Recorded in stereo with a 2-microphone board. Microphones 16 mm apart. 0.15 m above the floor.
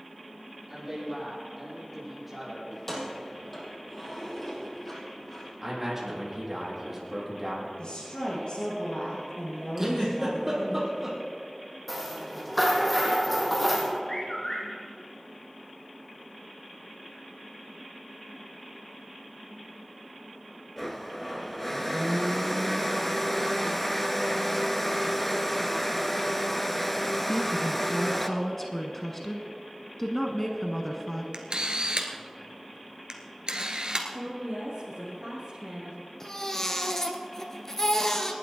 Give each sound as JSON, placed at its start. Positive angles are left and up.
{"t": 0.7, "sound": "a woman speaking", "side_deg": -10, "distance_m": 7.0}
{"t": 2.7, "sound": "keys jangling", "side_deg": 20, "distance_m": 4.0}
{"t": 5.6, "sound": "a man speaking", "side_deg": -20, "distance_m": 6.0}
{"t": 7.8, "sound": "a woman speaking", "side_deg": 70, "distance_m": 4.5}
{"t": 9.8, "sound": "a giggle", "side_deg": -20, "distance_m": 4.5}
{"t": 11.9, "sound": "a rattle", "side_deg": 5, "distance_m": 3.0}
{"t": 14.1, "sound": "a bird", "side_deg": 40, "distance_m": 6.0}
{"t": 20.8, "sound": "a blender", "side_deg": 15, "distance_m": 1.1}
{"t": 27.3, "sound": "a woman speaking", "side_deg": 15, "distance_m": 1.1}
{"t": 31.3, "sound": "a camera shutter", "side_deg": -55, "distance_m": 1.7}
{"t": 34.1, "sound": "a woman speaking", "side_deg": -45, "distance_m": 2.5}
{"t": 36.2, "sound": "a baby crying", "side_deg": 25, "distance_m": 1.5}